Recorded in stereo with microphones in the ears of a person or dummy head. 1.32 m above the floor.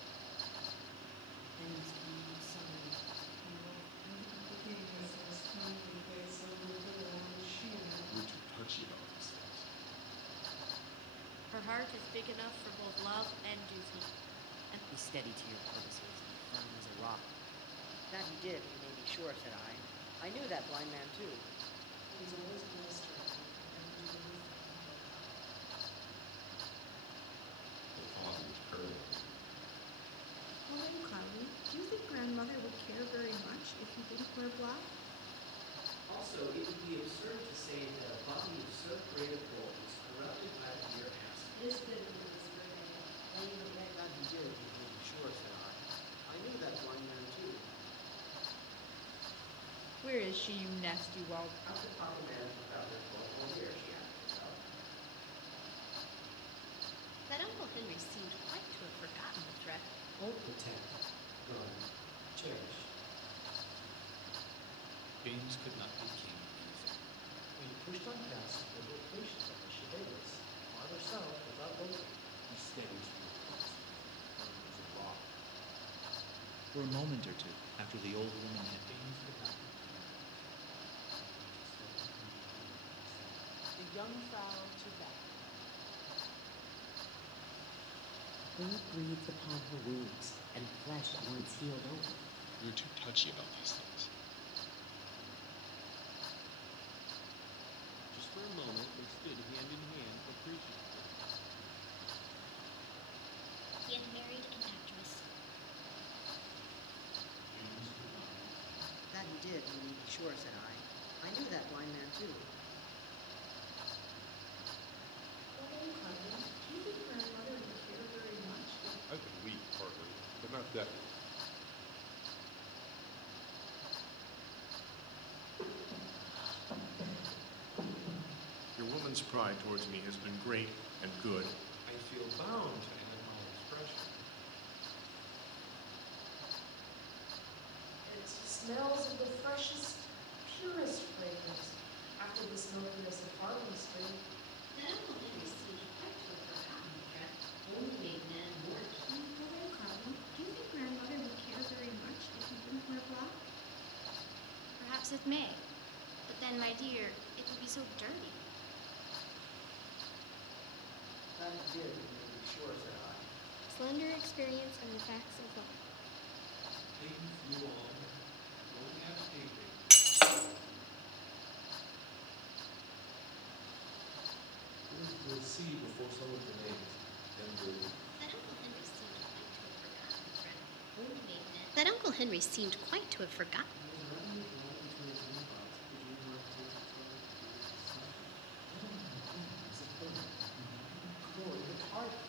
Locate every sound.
1.6 s a woman speaking: 20° right (ahead or behind), 3 m
4.5 s a woman speaking: 45° right (ahead or behind), 3 m
8.1 s a man speaking: 70° left (ahead or behind), 1.0 m
11.5 s a woman speaking: 60° right (ahead or behind), 0.8 m
14.9 s a man speaking: 45° right (ahead or behind), 0.6 m
18.1 s a man speaking: 5° left (ahead or behind), 0.8 m
22.1 s a woman speaking: 20° left (ahead or behind), 4.5 m
28.0 s a man speaking: 75° left (ahead or behind), 2.5 m
30.7 s a woman speaking: 70° left (ahead or behind), 1.3 m
36.1 s a man speaking: 85° right, 3 m
41.5 s a woman speaking: 85° right, 7.5 m
44.0 s a man speaking: 75° left (ahead or behind), 1.6 m
50.0 s a woman speaking: 5° left (ahead or behind), 0.7 m
51.6 s a man speaking: 60° right (ahead or behind), 8.5 m
57.3 s a woman speaking: 15° left (ahead or behind), 1.7 m
60.4 s a man speaking: 80° right, 3.5 m
65.2 s a man speaking: 70° right (ahead or behind), 0.9 m
67.6 s a man speaking: 5° left (ahead or behind), 2.5 m
72.5 s a man speaking: 30° right (ahead or behind), 1.7 m
76.7 s a man speaking: 35° right (ahead or behind), 0.6 m
78.9 s a man speaking: 10° left (ahead or behind), 2.5 m
83.8 s a woman speaking: 25° left (ahead or behind), 1.1 m
88.4 s a woman speaking: 10° left (ahead or behind), 0.9 m
92.6 s a man speaking: 30° left (ahead or behind), 0.8 m
98.1 s a man speaking: 55° left (ahead or behind), 0.6 m
103.9 s a woman speaking: 30° left (ahead or behind), 1.6 m
107.5 s a man speaking: 25° left (ahead or behind), 7 m
109.1 s a man speaking: 60° left (ahead or behind), 1.2 m
115.6 s a woman speaking: 30° right (ahead or behind), 4.5 m
119.1 s a man speaking: 15° right (ahead or behind), 0.8 m
125.6 s breathing: 30° right (ahead or behind), 4 m
128.8 s a man speaking: 70° right (ahead or behind), 1.0 m
131.9 s a man speaking: 80° right, 2 m
138.1 s a woman speaking: 60° right (ahead or behind), 4.5 m
144.8 s a woman speaking: 50° right (ahead or behind), 9 m
149.4 s a woman speaking: 55° left (ahead or behind), 3.5 m
154.8 s a woman speaking: 70° right (ahead or behind), 1.1 m
161.4 s a man speaking: 20° left (ahead or behind), 5.5 m
163.7 s a woman speaking: 50° left (ahead or behind), 0.5 m
167.0 s a man speaking: 65° right (ahead or behind), 7.5 m
169.9 s breaking glass: centre (ahead or behind), 1.3 m
174.9 s a man speaking: 60° right (ahead or behind), 4.5 m
178.2 s a woman speaking: 55° right (ahead or behind), 2.5 m
181.8 s a woman speaking: 50° right (ahead or behind), 0.5 m
183.7 s a man speaking: 90° right, 7 m
188.6 s a man speaking: 30° right (ahead or behind), 3.5 m